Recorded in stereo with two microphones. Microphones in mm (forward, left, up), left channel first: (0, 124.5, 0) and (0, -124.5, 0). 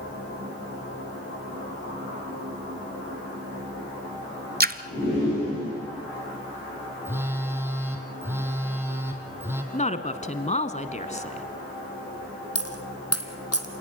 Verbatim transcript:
Not above ten miles, I dare say.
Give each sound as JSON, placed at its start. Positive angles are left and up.
{"t": 4.6, "sound": "a splash", "side_deg": -40, "distance_m": 0.7}
{"t": 7.0, "sound": "a phone buzzing", "side_deg": -10, "distance_m": 2.0}
{"t": 9.7, "sound": "a woman speaking", "side_deg": 30, "distance_m": 1.3}
{"t": 12.6, "sound": "a dropped coin", "side_deg": 80, "distance_m": 1.9}